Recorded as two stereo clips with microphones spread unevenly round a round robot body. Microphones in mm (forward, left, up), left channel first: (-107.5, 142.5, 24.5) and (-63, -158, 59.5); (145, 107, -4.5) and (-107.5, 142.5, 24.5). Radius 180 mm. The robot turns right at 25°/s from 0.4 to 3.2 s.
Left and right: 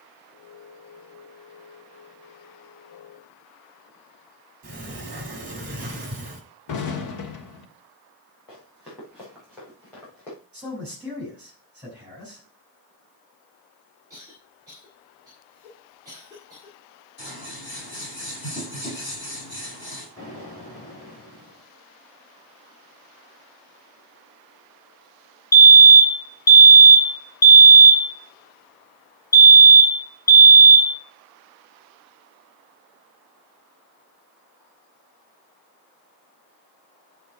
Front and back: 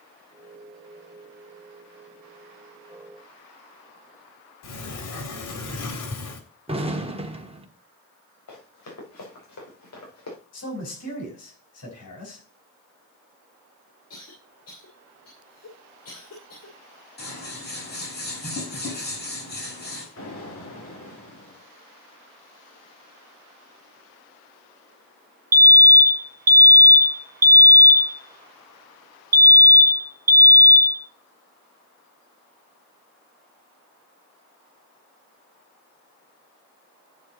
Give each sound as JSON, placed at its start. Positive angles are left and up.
{"t": 4.6, "sound": "a sliding door", "azimuth_deg": -15, "distance_m": 1.6}
{"t": 6.7, "sound": "an explosion", "azimuth_deg": 100, "distance_m": 1.4}
{"t": 8.5, "sound": "running footsteps", "azimuth_deg": 5, "distance_m": 5.5}
{"t": 10.5, "sound": "a man speaking", "azimuth_deg": 5, "distance_m": 5.5}
{"t": 14.1, "sound": "a cough", "azimuth_deg": 0, "distance_m": 2.5}
{"t": 17.2, "sound": "scissors", "azimuth_deg": 40, "distance_m": 5.0}
{"t": 20.2, "sound": "an explosion", "azimuth_deg": 15, "distance_m": 5.0}
{"t": 25.5, "sound": "a fire alarm", "azimuth_deg": 130, "distance_m": 2.5}